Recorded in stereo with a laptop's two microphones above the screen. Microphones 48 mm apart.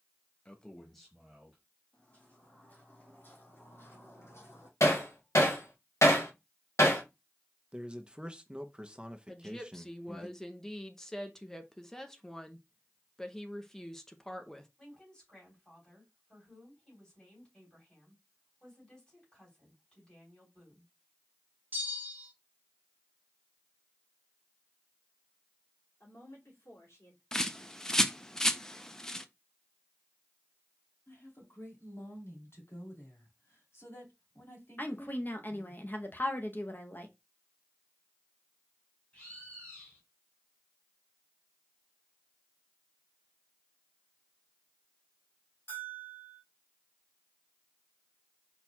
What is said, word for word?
Ethelwyn smiled. There is at first no personification. A gypsy was indeed said to have possessed one, but he refused to part with. Lincoln's grandfather, for whom he was named Abraham, was a distant cousin to Daniel Boone. A moment before she had... I have a great longing to go there, so that when I think... I'm queen now anyway, and have the power to do what I like.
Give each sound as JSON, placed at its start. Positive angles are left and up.
{"t": 0.5, "sound": "a man speaking", "side_deg": 25, "distance_m": 0.6}
{"t": 1.9, "sound": "footsteps", "side_deg": 25, "distance_m": 3.0}
{"t": 4.8, "sound": "hammering", "side_deg": 85, "distance_m": 1.1}
{"t": 7.7, "sound": "a man speaking", "side_deg": -20, "distance_m": 0.6}
{"t": 9.3, "sound": "a woman speaking", "side_deg": 10, "distance_m": 0.6}
{"t": 14.8, "sound": "a woman speaking", "side_deg": 20, "distance_m": 3.0}
{"t": 21.7, "sound": "a bell", "side_deg": -40, "distance_m": 1.0}
{"t": 26.0, "sound": "a woman speaking", "side_deg": 80, "distance_m": 2.5}
{"t": 27.3, "sound": "a bird", "side_deg": 10, "distance_m": 0.5}
{"t": 31.1, "sound": "a woman speaking", "side_deg": 70, "distance_m": 2.5}
{"t": 34.8, "sound": "a woman speaking", "side_deg": 40, "distance_m": 0.7}
{"t": 39.1, "sound": "a bird", "side_deg": 30, "distance_m": 3.0}
{"t": 45.7, "sound": "a bell", "side_deg": 65, "distance_m": 2.5}